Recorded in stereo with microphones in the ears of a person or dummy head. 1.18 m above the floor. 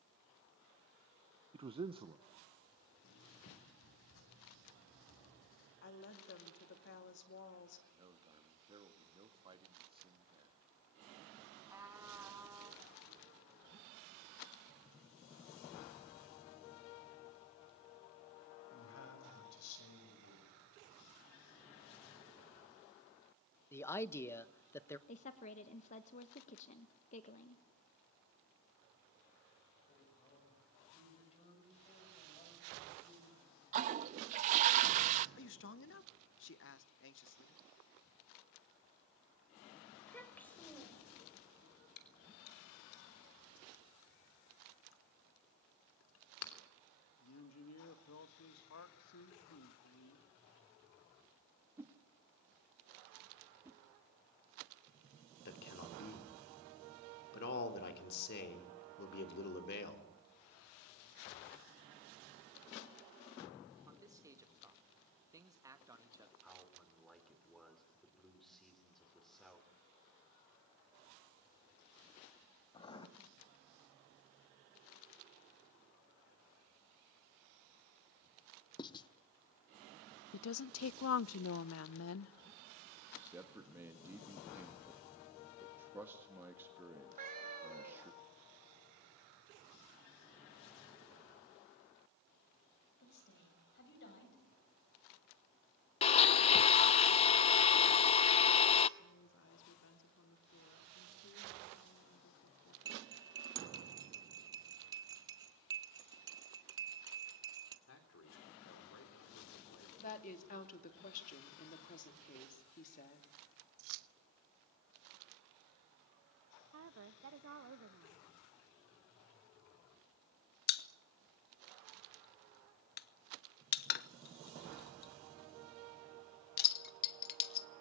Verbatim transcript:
It was insolent. I led them to the palace walls. No, darling, there will be no fighting with Sinbad. You have what to say. The idea that they're... They separated and fled towards the kitchen, giggling. Are you strong enough? She asked anxiously. The engineer felt his heart sink deeply. That cannot be. But all that I can say will be of little avail. On this stage of thought, things act on each other. How unlike it was to the blue seasons of the South. It doesn't take long to know a man then. This effort may indeed be painful, but trust my experience when I assure. Felicity, have you dined? Samuel's eyes were bent upon the floor, and tears were falling over Cuthbert's face. Factories compel right under her window. That is out of the question in the present case, he said. However, that is all over now.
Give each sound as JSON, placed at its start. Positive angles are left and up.
{"t": 1.5, "sound": "a man speaking", "side_deg": -25, "distance_m": 0.6}
{"t": 3.0, "sound": "writing", "side_deg": 85, "distance_m": 8.5}
{"t": 5.8, "sound": "a woman speaking", "side_deg": 60, "distance_m": 2.0}
{"t": 7.9, "sound": "a man speaking", "side_deg": -25, "distance_m": 2.0}
{"t": 11.7, "sound": "a trumpet", "side_deg": -15, "distance_m": 3.5}
{"t": 18.7, "sound": "a man speaking", "side_deg": 80, "distance_m": 6.5}
{"t": 23.7, "sound": "a man speaking", "side_deg": 10, "distance_m": 1.0}
{"t": 25.1, "sound": "a woman speaking", "side_deg": 35, "distance_m": 1.2}
{"t": 29.9, "sound": "a man speaking", "side_deg": 35, "distance_m": 7.0}
{"t": 33.7, "sound": "a toilet flushing", "side_deg": -40, "distance_m": 0.7}
{"t": 35.4, "sound": "a man speaking", "side_deg": 60, "distance_m": 1.0}
{"t": 40.0, "sound": "a child speaking", "side_deg": 10, "distance_m": 3.0}
{"t": 42.0, "sound": "chewing", "side_deg": 85, "distance_m": 3.0}
{"t": 47.2, "sound": "a man speaking", "side_deg": 85, "distance_m": 1.3}
{"t": 51.8, "sound": "a whoosh", "side_deg": -15, "distance_m": 1.0}
{"t": 55.5, "sound": "a man speaking", "side_deg": 55, "distance_m": 3.0}
{"t": 63.9, "sound": "a man speaking", "side_deg": -15, "distance_m": 2.0}
{"t": 66.4, "sound": "a man speaking", "side_deg": 5, "distance_m": 3.0}
{"t": 72.7, "sound": "writing", "side_deg": 30, "distance_m": 1.8}
{"t": 78.8, "sound": "writing", "side_deg": 20, "distance_m": 0.7}
{"t": 80.3, "sound": "a woman speaking", "side_deg": 70, "distance_m": 0.5}
{"t": 83.1, "sound": "a man speaking", "side_deg": -15, "distance_m": 1.9}
{"t": 87.1, "sound": "a cat meowing", "side_deg": -40, "distance_m": 2.0}
{"t": 93.0, "sound": "a woman speaking", "side_deg": 60, "distance_m": 8.0}
{"t": 96.0, "sound": "a blender", "side_deg": 35, "distance_m": 0.7}
{"t": 99.0, "sound": "a woman speaking", "side_deg": 70, "distance_m": 2.5}
{"t": 102.8, "sound": "cutlery clinking", "side_deg": -25, "distance_m": 1.6}
{"t": 107.9, "sound": "a man speaking", "side_deg": 80, "distance_m": 4.0}
{"t": 110.0, "sound": "a woman speaking", "side_deg": 45, "distance_m": 2.5}
{"t": 113.8, "sound": "keys jangling", "side_deg": -75, "distance_m": 1.0}
{"t": 116.7, "sound": "a woman speaking", "side_deg": -75, "distance_m": 1.0}
{"t": 120.7, "sound": "a pop", "side_deg": 50, "distance_m": 0.9}